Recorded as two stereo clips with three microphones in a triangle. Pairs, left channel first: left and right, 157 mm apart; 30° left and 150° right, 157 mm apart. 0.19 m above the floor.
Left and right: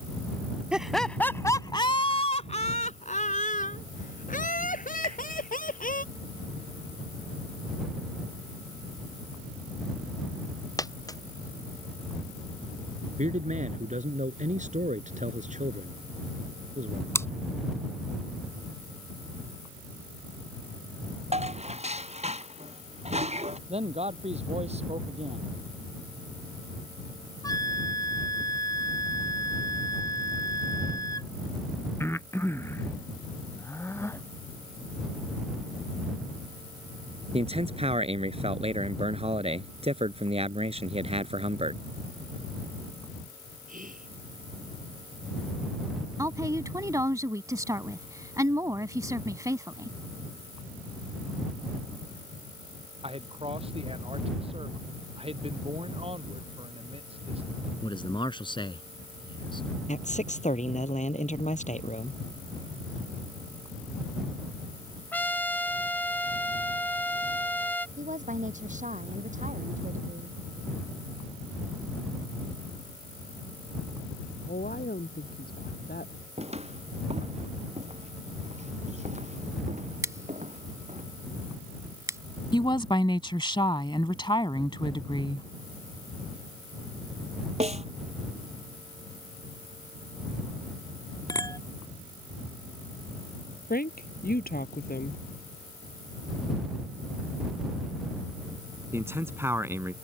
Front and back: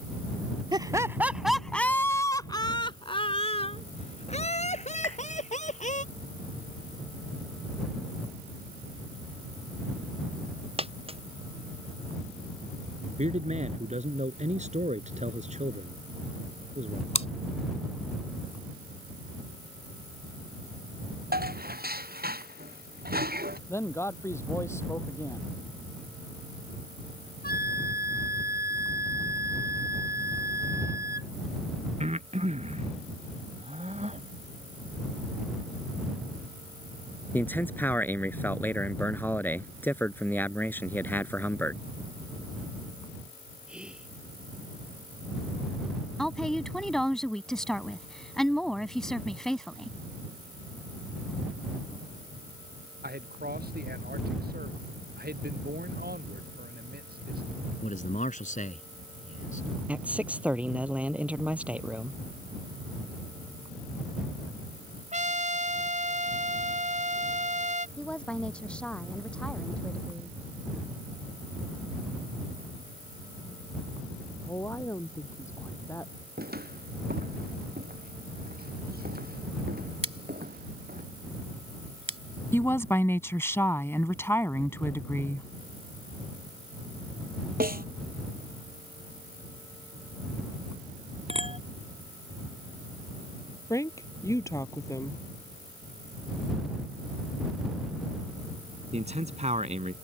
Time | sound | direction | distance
0.7 | laughter | 170° right | ?
5.0 | tapping | 45° right | ?
10.8 | a dropped coin | 160° left | ?
13.2 | a man speaking | 120° right | ?
17.1 | chewing | 25° left | ?
21.3 | dishes clattering | 135° right | ?
23.7 | a man speaking | 45° right | ?
27.4 | a flute | 25° left | ?
32.0 | breathing | 165° left | ?
37.3 | a man speaking | 45° right | ?
43.7 | whispering | 65° right | ?
46.2 | a woman speaking | 55° right | ?
53.0 | a man speaking | 145° right | ?
57.8 | a man speaking | 40° left | ?
59.9 | a man speaking | 130° left | ?
65.1 | a trumpet | 170° left | ?
68.0 | a woman speaking | 55° right | ?
74.4 | a woman speaking | 100° left | ?
76.4 | footsteps | 140° right | ?
80.0 | scissors | 150° right | ?
82.5 | a woman speaking | 85° left | ?
87.6 | a snare drum | 135° right | ?
91.3 | a clink | 160° left | ?
93.7 | a woman speaking | 100° left | ?
98.9 | a man speaking | 160° right | ?